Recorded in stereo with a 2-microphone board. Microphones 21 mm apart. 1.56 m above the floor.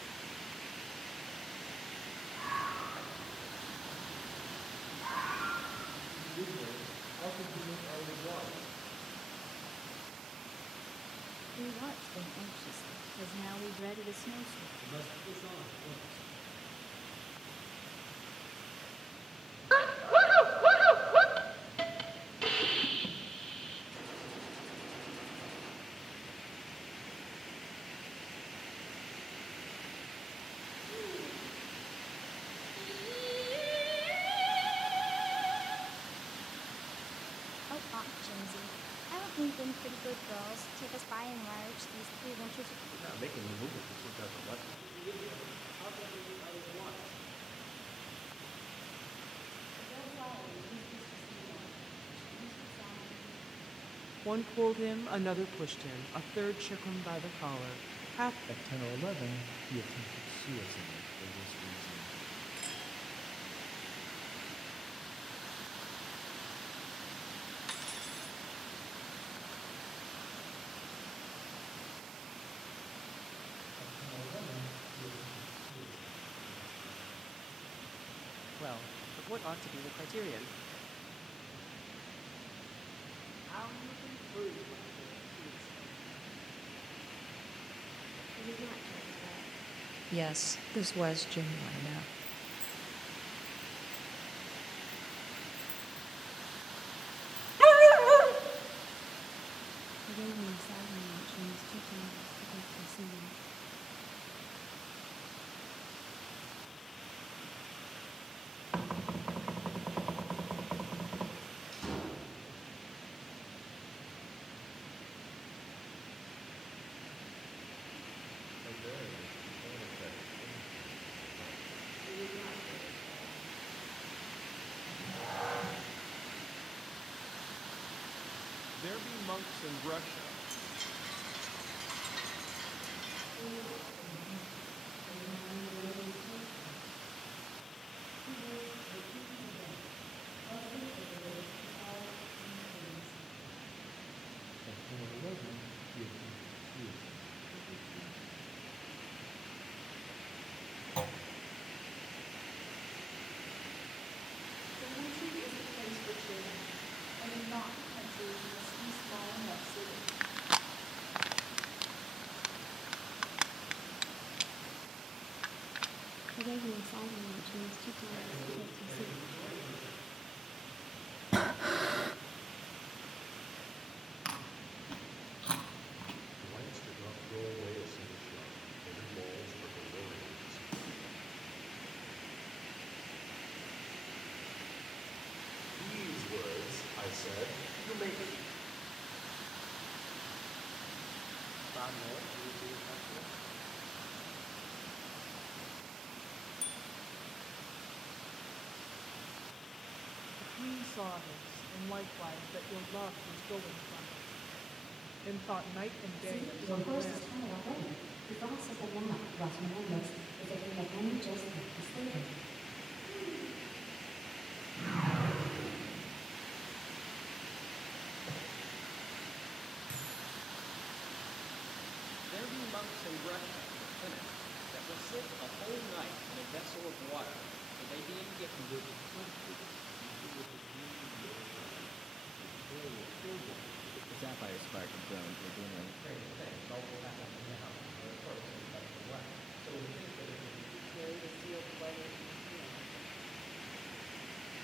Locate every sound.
2.4 s a scream: 90° left, 9.5 m; by 5.8 s 85° left, 13.5 m
5.9 s a man speaking: 5° left (ahead or behind), 3.5 m
11.6 s a woman speaking: 10° left (ahead or behind), 0.7 m
14.8 s a man speaking: 30° right (ahead or behind), 5.5 m
19.7 s a scream: 20° right (ahead or behind), 1.8 m
21.4 s a hiss: 50° left (ahead or behind), 2.5 m
23.9 s a gunshot: 25° left (ahead or behind), 4 m
30.9 s a child speaking: 70° left (ahead or behind), 4.5 m
32.8 s singing: 15° left (ahead or behind), 3.5 m
37.7 s a woman speaking: 5° left (ahead or behind), 0.6 m
42.9 s a man speaking: 75° left (ahead or behind), 1.8 m
44.7 s a man speaking: 10° right (ahead or behind), 5.5 m
49.8 s a woman speaking: 25° right (ahead or behind), 5.5 m
54.2 s a woman speaking: 30° right (ahead or behind), 0.5 m
58.5 s a man speaking: 85° left, 1.2 m
62.6 s a clink: 30° right (ahead or behind), 7 m
67.7 s cutlery clinking: centre (ahead or behind), 0.6 m
73.8 s a man speaking: 65° left (ahead or behind), 9 m
78.6 s a man speaking: 10° left (ahead or behind), 0.6 m
83.5 s a woman speaking: 15° left (ahead or behind), 2.5 m
88.4 s a woman speaking: 40° left (ahead or behind), 2.5 m
90.1 s a woman speaking: 15° left (ahead or behind), 0.7 m
92.2 s keys jangling: 50° left (ahead or behind), 2.5 m
97.6 s a dog barking: 5° right (ahead or behind), 1.2 m
100.1 s a woman speaking: 30° right (ahead or behind), 0.7 m
108.7 s knocking: 45° right (ahead or behind), 1.6 m
111.7 s a door slam: 20° left (ahead or behind), 9.5 m
118.6 s a man speaking: centre (ahead or behind), 2.5 m
122.1 s a woman speaking: 80° left, 7 m
124.9 s a cat meowing: 65° left (ahead or behind), 6 m
128.8 s a man speaking: 15° right (ahead or behind), 0.8 m
130.5 s a chime: 10° right (ahead or behind), 5.5 m
133.4 s a woman speaking: 30° left (ahead or behind), 8.5 m
138.3 s a woman speaking: 80° left, 9 m
144.7 s a man speaking: 70° left (ahead or behind), 1.8 m
151.0 s a clunk: 60° left (ahead or behind), 1.1 m
154.8 s a woman speaking: 10° left (ahead or behind), 5 m
160.1 s crushing: 40° right (ahead or behind), 0.6 m
166.4 s a woman speaking: 60° left (ahead or behind), 1.0 m
168.1 s a man speaking: 80° left, 8.5 m
171.3 s breathing: 15° right (ahead or behind), 0.7 m
174.2 s chewing: 45° left (ahead or behind), 1.9 m
176.4 s a man speaking: 15° right (ahead or behind), 5.5 m
180.7 s a snare drum: 65° left (ahead or behind), 4 m
185.7 s a man speaking: 40° left (ahead or behind), 4 m
191.7 s a man speaking: 75° left (ahead or behind), 2.5 m
196.6 s a bicycle bell: 10° left (ahead or behind), 2.5 m
200.4 s a woman speaking: 55° left (ahead or behind), 1.2 m
206.2 s a woman speaking: 35° left (ahead or behind), 10 m
213.0 s a child speaking: 40° left (ahead or behind), 4.5 m
214.8 s a whoosh: 55° left (ahead or behind), 4.5 m
218.2 s a thud: 45° left (ahead or behind), 1.9 m
219.9 s a dropped coin: 75° left (ahead or behind), 8.5 m
222.3 s a man speaking: 30° right (ahead or behind), 2 m
228.6 s a man speaking: 30° left (ahead or behind), 1.7 m
234.1 s a man speaking: 70° right (ahead or behind), 0.7 m
236.0 s a man speaking: 80° left, 6.5 m
240.7 s a woman speaking: 50° left (ahead or behind), 2.5 m